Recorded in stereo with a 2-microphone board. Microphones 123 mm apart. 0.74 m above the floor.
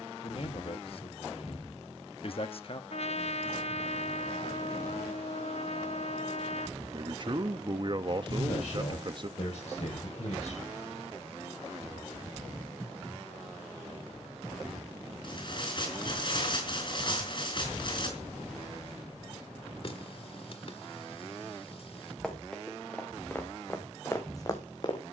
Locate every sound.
0.2 s a man speaking: 50° left (ahead or behind), 0.9 m
2.9 s a trumpet: 60° left (ahead or behind), 0.6 m
6.8 s a man speaking: 40° right (ahead or behind), 0.7 m
8.3 s a man speaking: 60° left (ahead or behind), 4.5 m
15.2 s tearing paper: 40° left (ahead or behind), 4.5 m
19.8 s a running tap: 50° left (ahead or behind), 1.6 m
22.2 s running footsteps: 5° left (ahead or behind), 4 m; by 25.1 s 45° left (ahead or behind), 2.5 m